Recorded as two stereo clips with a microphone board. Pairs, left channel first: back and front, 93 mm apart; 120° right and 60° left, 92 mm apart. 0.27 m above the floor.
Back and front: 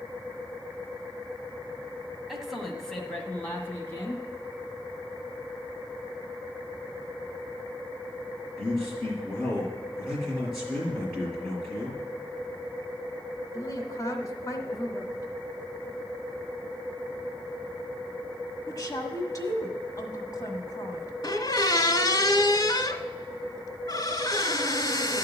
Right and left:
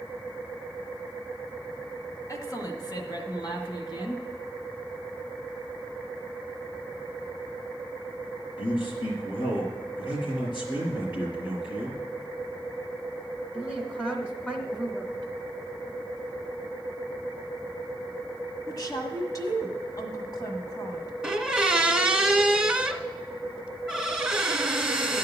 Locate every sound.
2.3 s a man speaking: 80° right, 1.5 m; by 4.2 s 120° right, 2.0 m
8.6 s a man speaking: 90° right, 4.5 m
13.5 s a woman speaking: 175° left, 1.2 m
18.7 s a woman speaking: 145° right, 1.4 m
21.2 s a squeak: 145° left, 0.8 m